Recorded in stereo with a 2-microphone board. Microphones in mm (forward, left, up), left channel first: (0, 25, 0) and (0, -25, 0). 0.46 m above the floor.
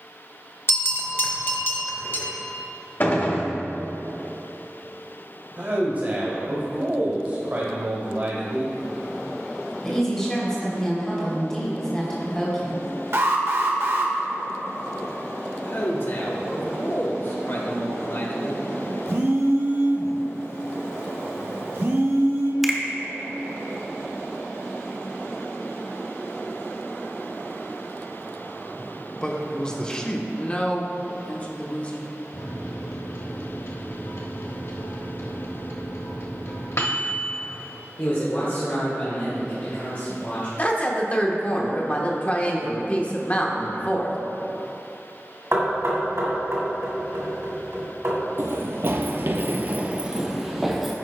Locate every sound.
0.7 s a bell: 55° left (ahead or behind), 1.0 m
3.0 s a gunshot: 40° left (ahead or behind), 1.1 m
5.6 s a man speaking: 45° right (ahead or behind), 1.4 m
9.8 s a woman speaking: 10° left (ahead or behind), 2 m
13.1 s an alarm: 55° right (ahead or behind), 0.9 m
15.6 s a man speaking: 50° left (ahead or behind), 1.2 m
19.1 s a phone buzzing: 55° right (ahead or behind), 0.9 m
22.6 s a finger snap: centre (ahead or behind), 0.8 m
28.8 s a man speaking: 15° left (ahead or behind), 0.7 m
30.4 s a woman speaking: 25° left (ahead or behind), 0.8 m
32.3 s a microwave: 65° left (ahead or behind), 1.2 m
38.0 s a man speaking: 45° left (ahead or behind), 2 m
40.6 s a woman speaking: 30° left (ahead or behind), 0.9 m
45.5 s knocking: 75° right (ahead or behind), 2 m
48.4 s running footsteps: 45° right (ahead or behind), 0.8 m; by 50.9 s centre (ahead or behind), 1.0 m